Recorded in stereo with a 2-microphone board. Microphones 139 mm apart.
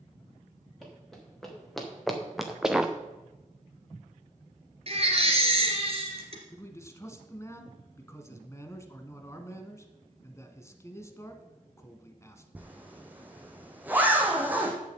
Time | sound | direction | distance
0.8 | running footsteps | 5° left (ahead or behind) | 3.5 m
4.9 | a baby crying | 45° right (ahead or behind) | 2.0 m
6.5 | a man speaking | 20° left (ahead or behind) | 1.0 m
12.6 | a zipper | 10° right (ahead or behind) | 1.4 m